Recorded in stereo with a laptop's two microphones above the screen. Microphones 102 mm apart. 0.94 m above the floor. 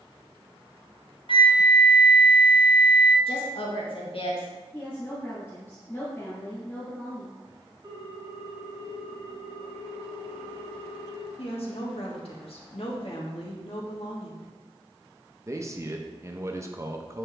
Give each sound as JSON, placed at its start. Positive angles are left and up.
{"t": 1.3, "sound": "a flute", "side_deg": 55, "distance_m": 0.6}
{"t": 3.3, "sound": "a woman speaking", "side_deg": 65, "distance_m": 1.4}
{"t": 4.7, "sound": "a woman speaking", "side_deg": 20, "distance_m": 1.9}
{"t": 7.8, "sound": "a ringtone", "side_deg": -35, "distance_m": 3.5}
{"t": 11.4, "sound": "a woman speaking", "side_deg": 70, "distance_m": 1.5}
{"t": 15.5, "sound": "a man speaking", "side_deg": -30, "distance_m": 0.6}